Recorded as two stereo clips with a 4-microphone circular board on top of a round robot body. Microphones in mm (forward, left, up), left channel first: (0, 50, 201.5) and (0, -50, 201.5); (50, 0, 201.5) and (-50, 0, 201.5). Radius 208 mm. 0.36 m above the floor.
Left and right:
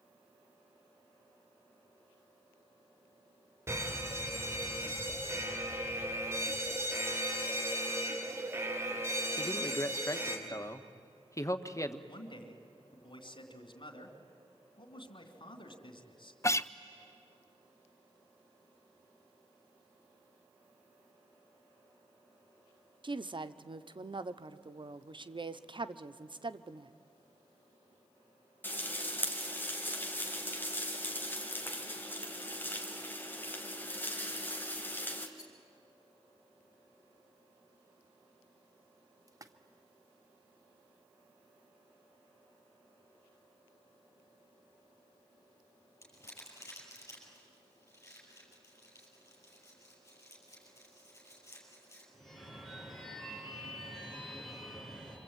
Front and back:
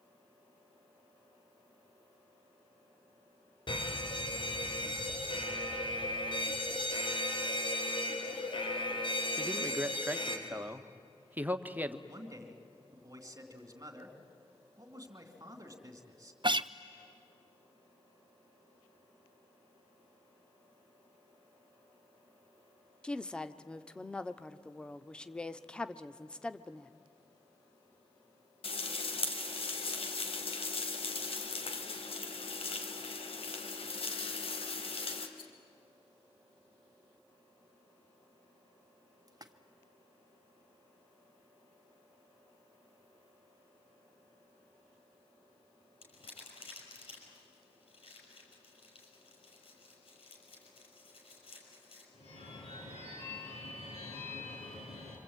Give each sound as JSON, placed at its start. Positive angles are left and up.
{"t": 3.7, "sound": "an alarm", "azimuth_deg": -30, "distance_m": 2.5}
{"t": 9.4, "sound": "a man speaking", "azimuth_deg": 120, "distance_m": 1.5}
{"t": 12.1, "sound": "a man speaking", "azimuth_deg": 120, "distance_m": 3.0}
{"t": 16.4, "sound": "a guitar", "azimuth_deg": 150, "distance_m": 0.6}
{"t": 23.0, "sound": "a woman speaking", "azimuth_deg": -80, "distance_m": 1.1}
{"t": 28.6, "sound": "frying", "azimuth_deg": 20, "distance_m": 2.5}
{"t": 35.4, "sound": "a rattle", "azimuth_deg": 30, "distance_m": 3.0}
{"t": 39.3, "sound": "a splash", "azimuth_deg": -140, "distance_m": 1.1}
{"t": 46.0, "sound": "crumpling", "azimuth_deg": 25, "distance_m": 6.0}
{"t": 52.1, "sound": "a phone ringing", "azimuth_deg": 0, "distance_m": 6.0}